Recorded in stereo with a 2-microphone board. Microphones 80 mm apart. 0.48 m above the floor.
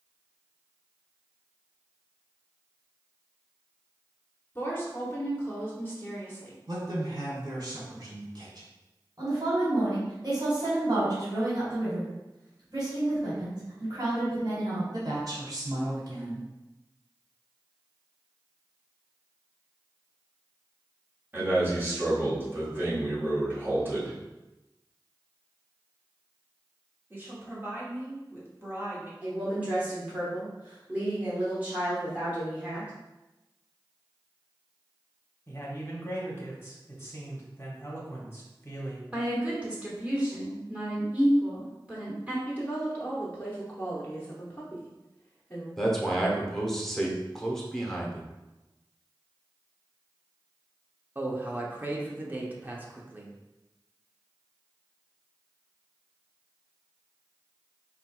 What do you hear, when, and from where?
4.5 s a woman speaking: 25° left (ahead or behind), 1.1 m
6.7 s a man speaking: 60° right (ahead or behind), 1.6 m
9.2 s a woman speaking: 55° right (ahead or behind), 1.9 m
14.9 s a woman speaking: 55° right (ahead or behind), 1.5 m
21.3 s a man speaking: 30° right (ahead or behind), 1.5 m
27.1 s a woman speaking: 30° right (ahead or behind), 1.3 m
29.2 s a woman speaking: 20° right (ahead or behind), 1.1 m
35.5 s a man speaking: 30° left (ahead or behind), 1.0 m
39.1 s a woman speaking: 15° right (ahead or behind), 1.5 m
42.5 s a woman speaking: 20° left (ahead or behind), 0.8 m
45.8 s a man speaking: 5° left (ahead or behind), 0.9 m
51.1 s a man speaking: 25° right (ahead or behind), 0.8 m